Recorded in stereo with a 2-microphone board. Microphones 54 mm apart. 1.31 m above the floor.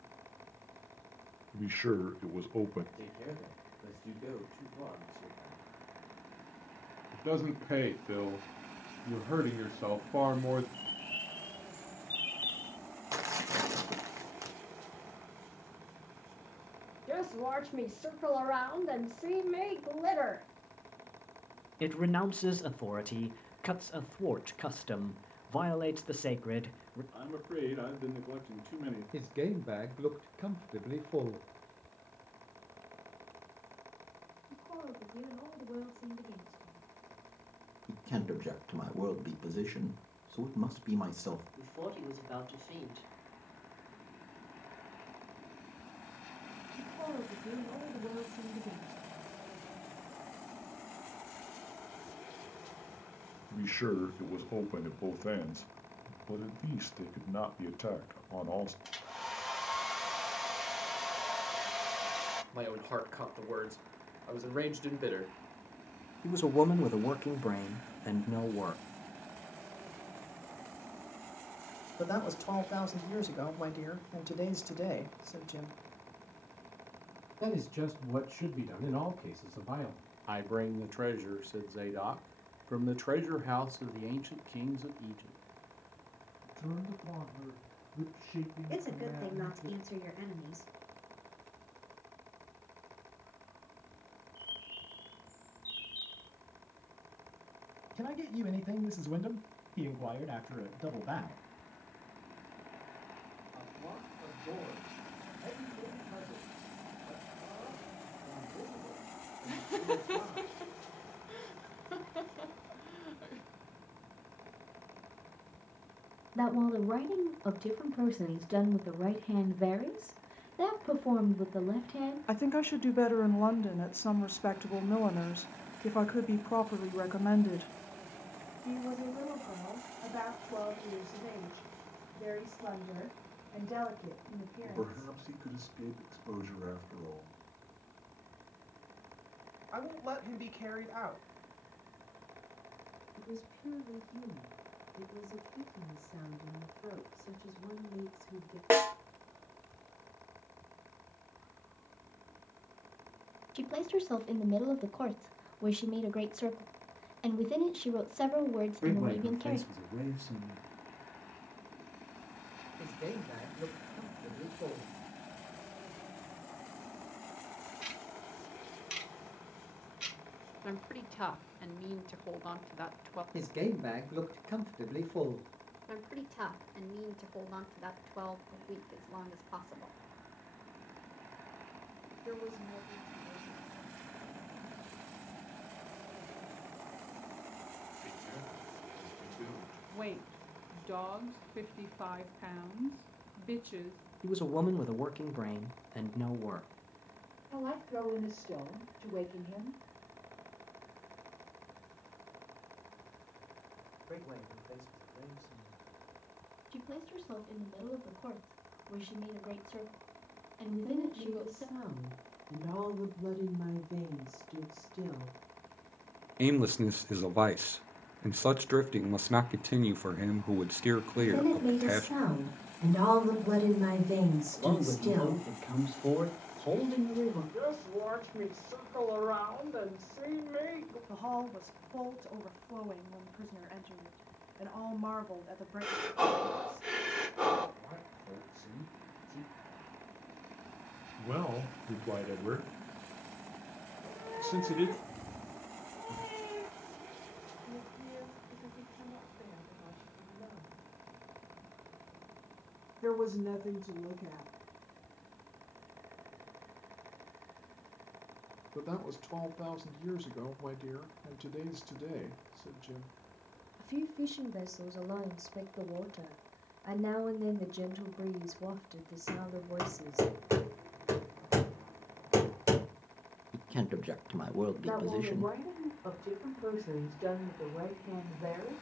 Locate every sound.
1.5 s a man speaking: 40° right (ahead or behind), 0.7 m
3.0 s a man speaking: 85° right, 3.5 m
7.1 s a man speaking: 70° right (ahead or behind), 0.6 m
10.7 s a bird: 40° left (ahead or behind), 0.6 m
13.1 s tearing paper: 70° right (ahead or behind), 0.8 m
17.1 s a woman speaking: 10° right (ahead or behind), 0.8 m
21.8 s a man speaking: 25° left (ahead or behind), 0.6 m
27.1 s a man speaking: 40° right (ahead or behind), 1.9 m
29.1 s a man speaking: 30° right (ahead or behind), 0.6 m
34.5 s a woman speaking: 85° right, 4 m
37.9 s a man speaking: 55° right (ahead or behind), 1.4 m
41.6 s a woman speaking: 45° right (ahead or behind), 3 m
46.8 s a woman speaking: 70° right (ahead or behind), 1.5 m
53.5 s a man speaking: 55° left (ahead or behind), 0.7 m
58.8 s a hair dryer: 5° right (ahead or behind), 0.7 m
62.5 s a man speaking: 55° right (ahead or behind), 1.1 m
66.2 s a man speaking: 50° left (ahead or behind), 0.5 m
72.0 s a woman speaking: 60° left (ahead or behind), 1.0 m
77.4 s a man speaking: 65° right (ahead or behind), 5.5 m
80.3 s a man speaking: 55° right (ahead or behind), 0.8 m
86.4 s a man speaking: 80° right, 5 m
88.7 s a woman speaking: 70° right (ahead or behind), 5 m
94.3 s a bird: 85° right, 1.1 m
98.0 s a man speaking: 40° right (ahead or behind), 1.0 m
103.5 s a man speaking: 60° right (ahead or behind), 4 m
109.5 s laughter: 20° left (ahead or behind), 1.1 m
116.3 s a woman speaking: 20° right (ahead or behind), 0.9 m
122.3 s a woman speaking: 45° left (ahead or behind), 0.5 m
128.6 s a woman speaking: 75° right (ahead or behind), 4 m
134.6 s a man speaking: 70° right (ahead or behind), 1.9 m
139.7 s a woman speaking: 55° right (ahead or behind), 1.4 m
143.2 s a woman speaking: 70° right (ahead or behind), 5 m
148.7 s a snare drum: 40° right (ahead or behind), 0.8 m
153.6 s a woman speaking: 15° right (ahead or behind), 1.0 m
158.8 s a man speaking: 55° right (ahead or behind), 2.5 m
162.8 s a man speaking: 80° right, 5.5 m
167.8 s ticking: 15° right (ahead or behind), 1.7 m
170.6 s a woman speaking: 25° left (ahead or behind), 0.6 m
173.3 s a man speaking: 50° right (ahead or behind), 1.4 m
175.9 s a woman speaking: 30° right (ahead or behind), 0.8 m
182.2 s a woman speaking: 60° right (ahead or behind), 2.5 m
188.0 s a man speaking: 15° right (ahead or behind), 2.5 m
189.9 s a woman speaking: 35° right (ahead or behind), 0.5 m
194.2 s a man speaking: 20° left (ahead or behind), 0.6 m
197.5 s a woman speaking: 75° right (ahead or behind), 5 m
204.1 s a man speaking: 85° right, 5.5 m
206.7 s a woman speaking: 20° right (ahead or behind), 2.5 m
210.7 s a woman speaking: 70° right (ahead or behind), 1.1 m
216.4 s a man speaking: 40° right (ahead or behind), 0.5 m
221.1 s a woman speaking: 75° right (ahead or behind), 6 m
224.5 s a man speaking: 20° right (ahead or behind), 2.5 m
227.5 s a woman speaking: 85° right, 5 m
231.1 s a woman speaking: 35° right (ahead or behind), 1.2 m
235.8 s breathing: 20° right (ahead or behind), 1.0 m
237.8 s a man speaking: 85° right, 3.5 m
241.2 s a man speaking: 45° right (ahead or behind), 0.9 m
243.9 s a cat meowing: 75° right (ahead or behind), 4.5 m
247.7 s a woman speaking: 60° right (ahead or behind), 4 m
253.0 s a woman speaking: 55° right (ahead or behind), 1.8 m
258.8 s a woman speaking: centre (ahead or behind), 0.7 m
263.8 s a woman speaking: 75° right (ahead or behind), 1.2 m
269.3 s knocking: 85° right, 5.5 m
273.5 s a man speaking: 25° right (ahead or behind), 0.7 m
274.8 s a woman speaking: 90° right, 5 m